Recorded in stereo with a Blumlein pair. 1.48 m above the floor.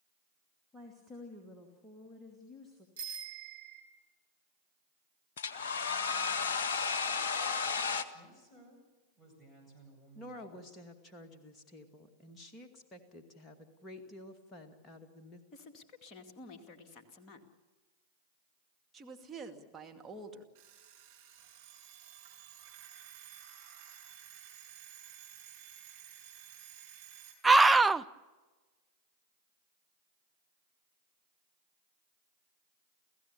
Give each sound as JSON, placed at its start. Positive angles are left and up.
{"t": 0.7, "sound": "a woman speaking", "azimuth_deg": 10, "distance_m": 2.5}
{"t": 3.0, "sound": "a bicycle bell", "azimuth_deg": -65, "distance_m": 5.5}
{"t": 5.4, "sound": "a hair dryer", "azimuth_deg": 55, "distance_m": 1.1}
{"t": 8.1, "sound": "a woman speaking", "azimuth_deg": 5, "distance_m": 8.5}
{"t": 10.2, "sound": "a woman speaking", "azimuth_deg": 20, "distance_m": 2.5}
{"t": 15.5, "sound": "a woman speaking", "azimuth_deg": 30, "distance_m": 2.5}
{"t": 18.9, "sound": "a woman speaking", "azimuth_deg": -15, "distance_m": 2.5}
{"t": 20.6, "sound": "an alarm clock", "azimuth_deg": -55, "distance_m": 6.0}
{"t": 27.4, "sound": "a scream", "azimuth_deg": -5, "distance_m": 0.5}